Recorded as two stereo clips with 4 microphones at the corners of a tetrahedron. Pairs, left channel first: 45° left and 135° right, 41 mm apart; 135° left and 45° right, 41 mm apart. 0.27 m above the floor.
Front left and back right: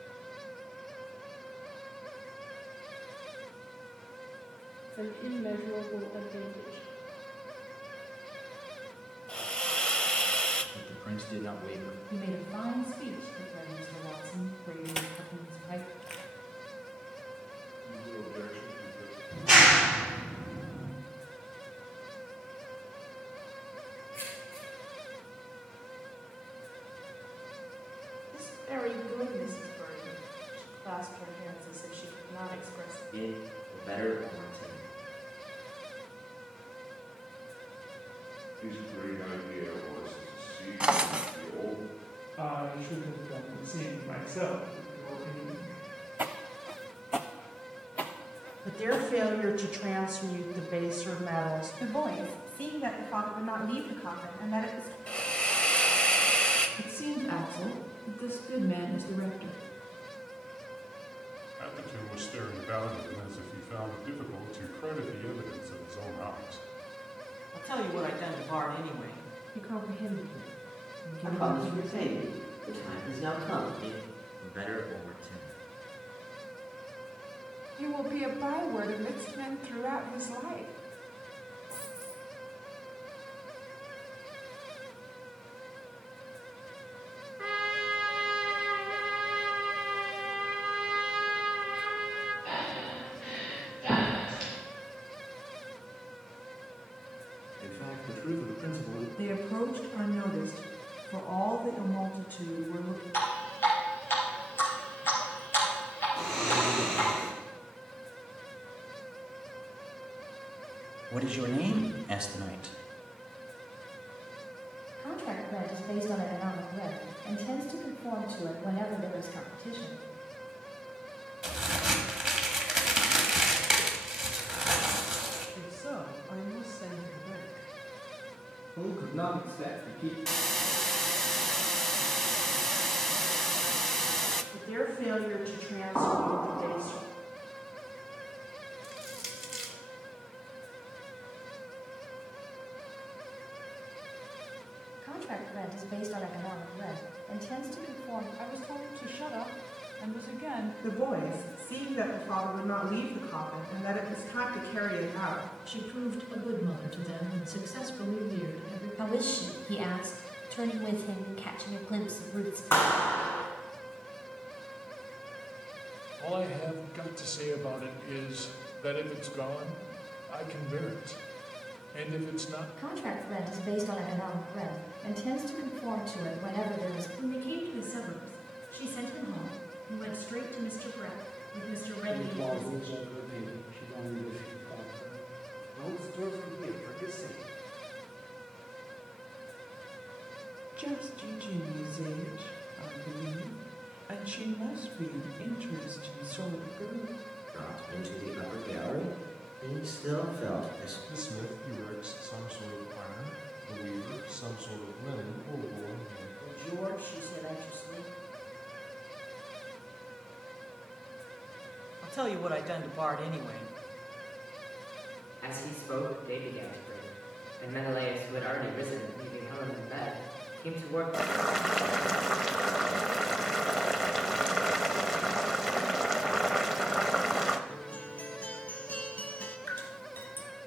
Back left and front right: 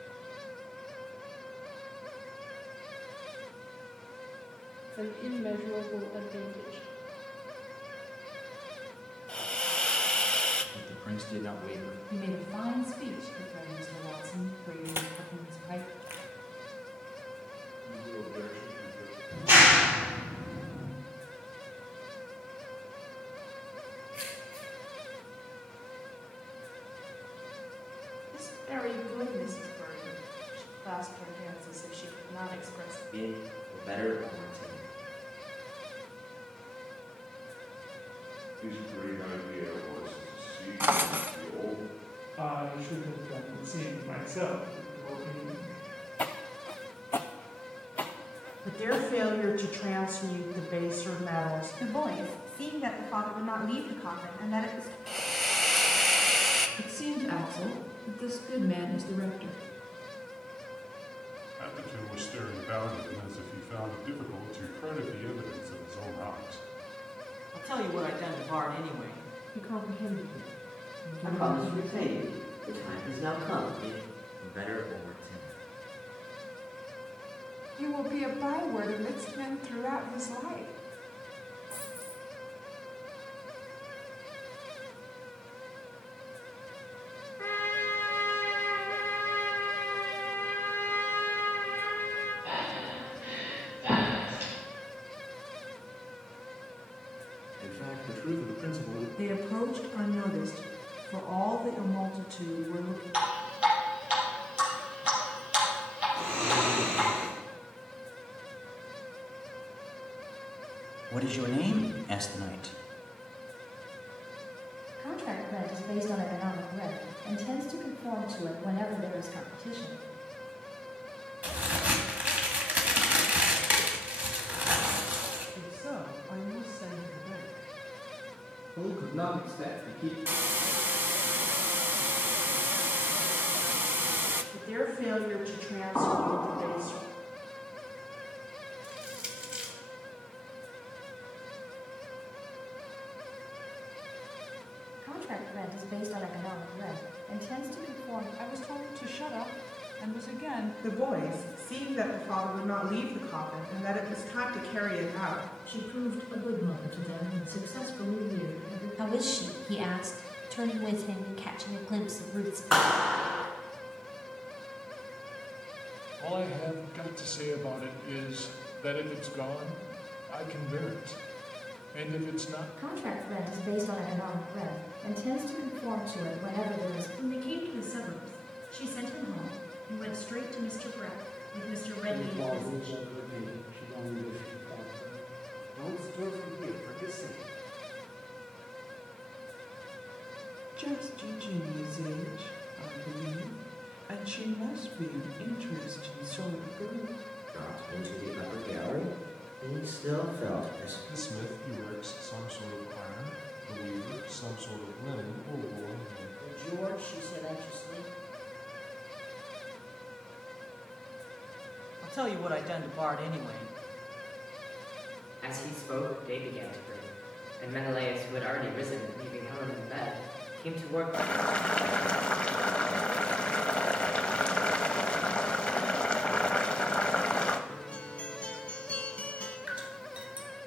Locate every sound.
5.0 s a woman speaking: 35° left, 4 m
9.3 s a hiss: 95° left, 0.5 m
10.7 s a man speaking: 70° left, 1.5 m
12.1 s a woman speaking: 40° left, 1.5 m
14.8 s crushing: 30° right, 1.0 m
17.8 s a man speaking: 35° right, 4 m
19.3 s a clap: 50° right, 5 m
24.1 s keys jangling: 15° left, 4 m
28.3 s a woman speaking: 100° right, 1.4 m
33.1 s a man speaking: 5° left, 3.5 m
38.6 s a man speaking: 25° right, 6 m
40.8 s a drawer: 70° right, 0.5 m
42.4 s a woman speaking: 10° right, 4.5 m
46.2 s footsteps: 175° right, 1.0 m; by 49.1 s 80° left, 2.5 m
48.6 s a woman speaking: 160° left, 1.4 m
51.8 s a woman speaking: 80° left, 1.7 m
55.1 s a hiss: 50° left, 0.8 m
56.8 s a woman speaking: 45° left, 2.5 m
61.6 s a man speaking: 85° right, 1.4 m
67.5 s a man speaking: 5° left, 2 m
69.5 s a woman speaking: 155° left, 1.9 m
71.2 s a man speaking: 30° right, 6 m
73.8 s a man speaking: 80° right, 3 m
77.8 s a woman speaking: 115° right, 1.4 m
81.7 s a dropped coin: 65° right, 3 m
87.4 s a trumpet: 155° left, 1.5 m
92.5 s breathing: 35° right, 6 m
97.6 s a man speaking: 55° left, 3 m
99.2 s a woman speaking: 40° left, 2.5 m
103.1 s dripping: 15° left, 3.5 m
106.2 s snoring: 50° right, 4 m
111.1 s a man speaking: 160° right, 0.9 m
115.0 s a woman speaking: 10° left, 1.9 m
121.4 s a crack: 55° right, 1.7 m
125.5 s a woman speaking: 40° right, 1.0 m
128.8 s a man speaking: straight ahead, 2.5 m
130.3 s a hiss: 35° right, 0.6 m
134.5 s a woman speaking: 5° right, 4 m
135.9 s an explosion: 90° left, 2 m
138.8 s crushing: 50° right, 1.5 m
145.0 s a woman speaking: 25° right, 1.6 m
148.4 s a woman speaking: 120° right, 1.4 m
150.8 s a woman speaking: 45° left, 3 m
155.7 s a woman speaking: 145° left, 2.5 m
159.0 s a woman speaking: 30° left, 1.2 m
162.7 s a clap: 35° left, 2.5 m
166.2 s a man speaking: 105° left, 1.0 m
172.8 s a woman speaking: 35° right, 2.5 m
177.2 s a woman speaking: 65° left, 3 m
182.1 s a man speaking: 50° right, 4.5 m
185.8 s a man speaking: 80° left, 1.6 m
190.8 s a woman speaking: 90° right, 1.3 m
197.5 s a man speaking: 55° right, 3.5 m
201.1 s a man speaking: 155° right, 1.7 m
206.4 s a man speaking: 75° left, 2.5 m
212.0 s a man speaking: 65° right, 0.9 m
215.4 s a man speaking: 45° left, 4 m
221.1 s boiling: 140° left, 0.7 m
227.7 s a guitar: 90° left, 0.8 m
229.7 s dripping: 15° left, 1.1 m